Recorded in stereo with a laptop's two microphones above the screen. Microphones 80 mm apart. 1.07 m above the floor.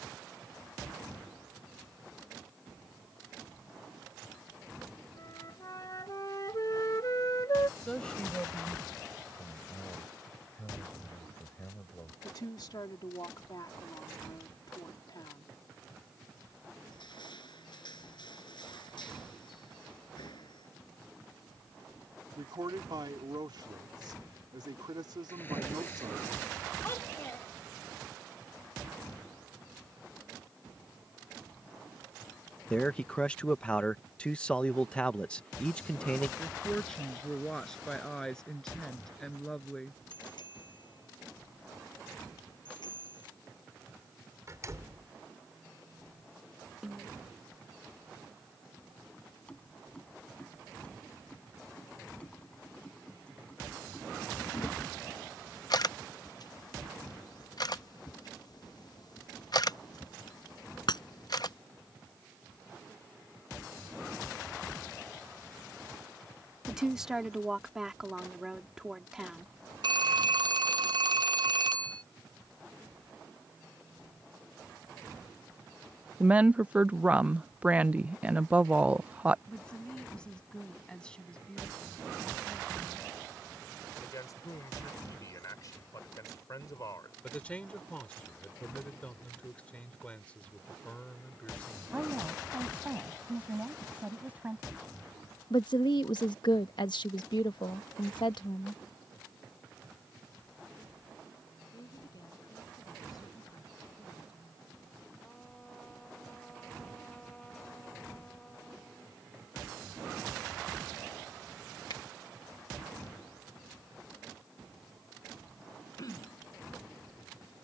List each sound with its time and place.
5.1 s a flute: 50° left (ahead or behind)
7.8 s a woman speaking: 10° left (ahead or behind)
9.4 s a man speaking: 25° left (ahead or behind)
12.2 s a woman speaking: 60° left (ahead or behind)
16.9 s crushing: 75° left (ahead or behind)
22.4 s a man speaking: 65° right (ahead or behind)
25.3 s a splash: 25° left (ahead or behind)
26.8 s a child speaking: 30° left (ahead or behind)
32.7 s a man speaking: 10° left (ahead or behind)
36.4 s a woman speaking: 5° left (ahead or behind)
40.1 s a bicycle bell: 70° left (ahead or behind)
44.5 s a door slam: 40° right (ahead or behind)
46.8 s a snare drum: 10° right (ahead or behind)
49.5 s keys jangling: 15° left (ahead or behind)
54.4 s a camera shutter: 55° left (ahead or behind)
60.9 s breaking glass: 65° left (ahead or behind)
66.7 s a woman speaking: 5° right (ahead or behind)
69.8 s a phone ringing: 65° right (ahead or behind)
76.2 s a woman speaking: 15° right (ahead or behind)
79.5 s a woman speaking: 10° left (ahead or behind)
84.0 s a man speaking: 50° left (ahead or behind)
87.2 s a man speaking: 20° left (ahead or behind)
91.9 s a woman speaking: 20° right (ahead or behind)
95.5 s a woman speaking: 70° left (ahead or behind)
101.7 s a woman speaking: 55° left (ahead or behind)
105.2 s a trumpet: 15° left (ahead or behind)
111.9 s a finger snap: 65° left (ahead or behind)
116.0 s throat clearing: 50° left (ahead or behind)